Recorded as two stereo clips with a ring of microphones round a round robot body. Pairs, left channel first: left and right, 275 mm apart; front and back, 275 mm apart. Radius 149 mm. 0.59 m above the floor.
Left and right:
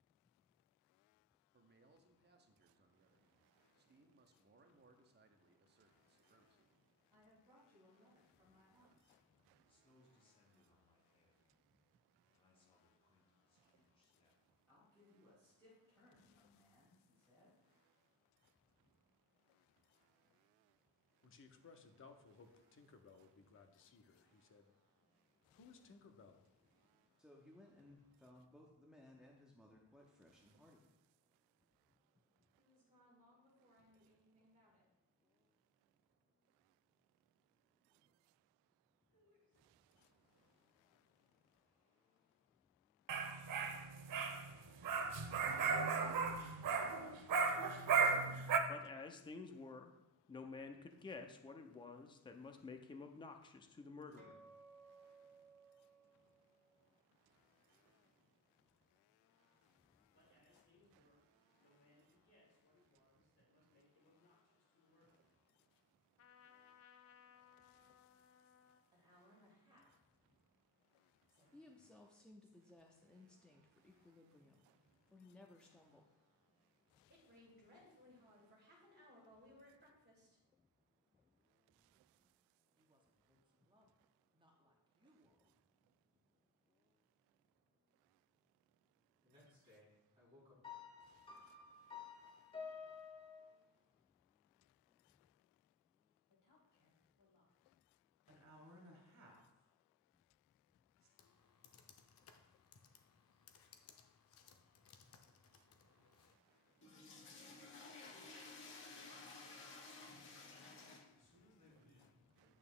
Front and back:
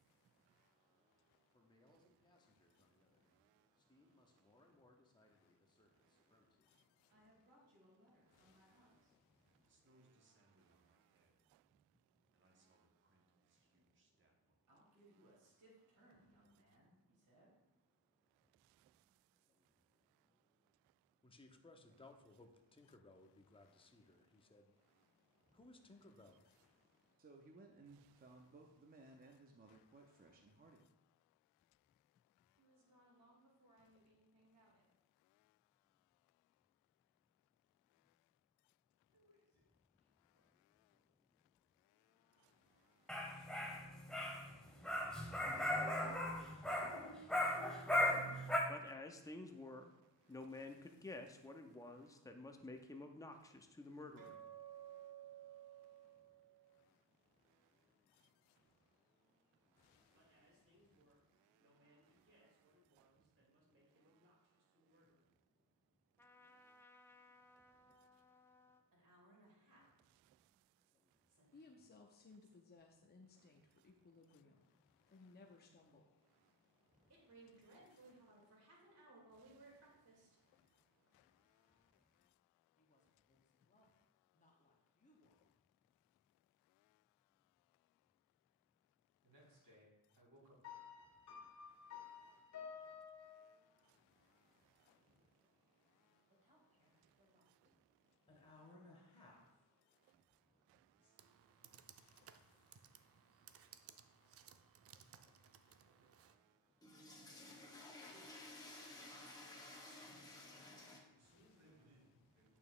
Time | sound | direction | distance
1.5 | a man speaking | 65° right | 0.7 m
7.1 | a woman speaking | 160° right | 2.5 m
9.7 | a man speaking | 155° left | 1.4 m
14.7 | a man speaking | 170° left | 3.5 m
21.2 | a man speaking | 65° left | 0.8 m
27.2 | a man speaking | 175° right | 0.6 m
32.6 | a woman speaking | 155° right | 2.0 m
39.1 | a man speaking | 145° left | 4.5 m
43.1 | a dog barking | 90° right | 0.6 m
48.7 | a man speaking | 55° left | 0.5 m
54.2 | a guitar | 155° right | 1.4 m
60.1 | a man speaking | 140° left | 3 m
66.2 | a trumpet | 80° left | 0.5 m
68.9 | a woman speaking | 165° right | 3 m
71.5 | a woman speaking | 5° left | 0.6 m
77.1 | a woman speaking | 145° right | 2.5 m
82.8 | a woman speaking | 35° right | 1.2 m
89.2 | a man speaking | 165° right | 4 m
90.6 | a piano | 20° left | 1.7 m
96.3 | a woman speaking | 115° left | 3 m
98.3 | a woman speaking | 70° right | 1.8 m
101.2 | typing on a keyboard | 135° left | 0.5 m
106.8 | a toilet flushing | 70° left | 1.4 m
111.1 | a man speaking | 155° left | 4.5 m